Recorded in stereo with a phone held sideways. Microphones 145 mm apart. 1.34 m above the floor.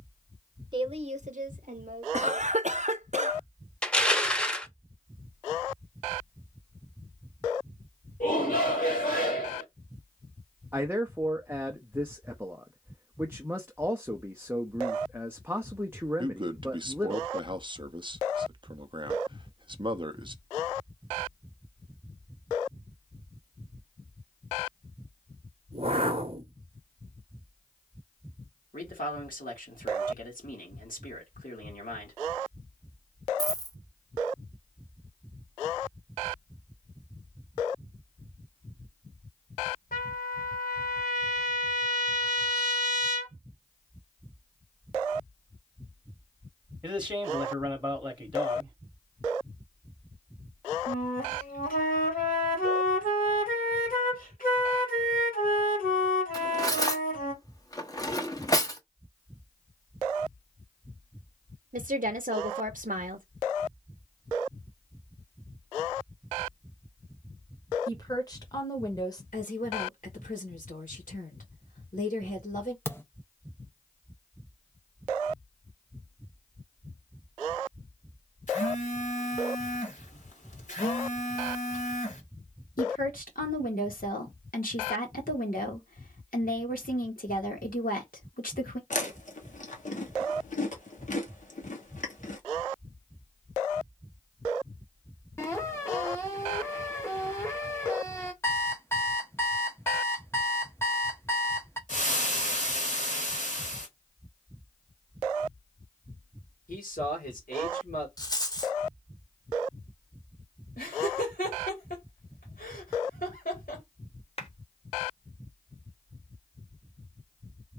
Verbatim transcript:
Daily usages and modes. I therefore add this epilogue, which must also be so brief as possibly to remedy Too good to but be spoiled little. By house service, said Colonel Graham. His mother is... Read the following selection through to get its meaning and spirit clearly in your mind. It is a shame to let her run about like a dog. Mister Dennis Oglethorpe smiled. He perched on the windows. As he went out at the prisoner's door, she turned, laid her head loving... He perched on the windowsill, and she sat at the window, and they were singing together a duet, which the queen... He saw his aged mother...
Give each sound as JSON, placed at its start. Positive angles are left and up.
{"t": 0.7, "sound": "a woman speaking", "side_deg": -35, "distance_m": 0.7}
{"t": 2.1, "sound": "a cough", "side_deg": -55, "distance_m": 0.6}
{"t": 3.8, "sound": "crushing", "side_deg": 5, "distance_m": 0.6}
{"t": 8.2, "sound": "a shout", "side_deg": 80, "distance_m": 2.0}
{"t": 10.7, "sound": "a man speaking", "side_deg": -15, "distance_m": 0.5}
{"t": 16.2, "sound": "a man speaking", "side_deg": -35, "distance_m": 0.6}
{"t": 25.7, "sound": "a whoosh", "side_deg": -45, "distance_m": 0.9}
{"t": 28.7, "sound": "a man speaking", "side_deg": 75, "distance_m": 2.0}
{"t": 33.4, "sound": "a dropped coin", "side_deg": 25, "distance_m": 1.0}
{"t": 39.9, "sound": "a trumpet", "side_deg": 85, "distance_m": 1.4}
{"t": 46.8, "sound": "a man speaking", "side_deg": -10, "distance_m": 1.1}
{"t": 50.9, "sound": "a flute", "side_deg": 85, "distance_m": 2.5}
{"t": 56.3, "sound": "cutlery clinking", "side_deg": 25, "distance_m": 0.9}
{"t": 61.7, "sound": "a woman speaking", "side_deg": -70, "distance_m": 0.6}
{"t": 67.9, "sound": "a woman speaking", "side_deg": 25, "distance_m": 1.3}
{"t": 69.3, "sound": "a woman speaking", "side_deg": 80, "distance_m": 1.5}
{"t": 72.8, "sound": "a thud", "side_deg": 15, "distance_m": 0.8}
{"t": 78.5, "sound": "a phone buzzing", "side_deg": 60, "distance_m": 2.0}
{"t": 82.8, "sound": "a woman speaking", "side_deg": 85, "distance_m": 1.7}
{"t": 88.9, "sound": "chewing", "side_deg": 65, "distance_m": 1.1}
{"t": 95.4, "sound": "a squeak", "side_deg": 20, "distance_m": 1.3}
{"t": 98.4, "sound": "an alarm clock", "side_deg": 15, "distance_m": 0.9}
{"t": 101.9, "sound": "frying", "side_deg": 60, "distance_m": 1.9}
{"t": 106.7, "sound": "a man speaking", "side_deg": 75, "distance_m": 2.0}
{"t": 108.2, "sound": "a rattle", "side_deg": 25, "distance_m": 1.0}
{"t": 110.8, "sound": "laughter", "side_deg": 85, "distance_m": 2.0}
{"t": 114.4, "sound": "a clap", "side_deg": 45, "distance_m": 1.2}